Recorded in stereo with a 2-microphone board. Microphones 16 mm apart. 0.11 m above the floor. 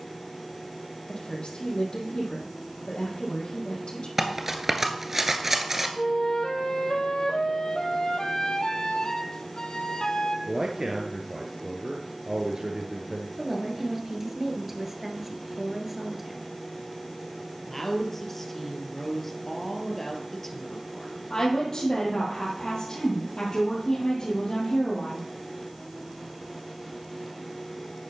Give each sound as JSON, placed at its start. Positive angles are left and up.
{"t": 1.1, "sound": "a woman speaking", "side_deg": 70, "distance_m": 4.0}
{"t": 4.2, "sound": "cutlery clinking", "side_deg": -15, "distance_m": 1.2}
{"t": 6.0, "sound": "a flute", "side_deg": 45, "distance_m": 1.1}
{"t": 10.5, "sound": "a man speaking", "side_deg": -40, "distance_m": 1.4}
{"t": 13.4, "sound": "a woman speaking", "side_deg": -5, "distance_m": 1.9}
{"t": 17.7, "sound": "a woman speaking", "side_deg": 10, "distance_m": 2.0}
{"t": 21.3, "sound": "a woman speaking", "side_deg": 45, "distance_m": 3.0}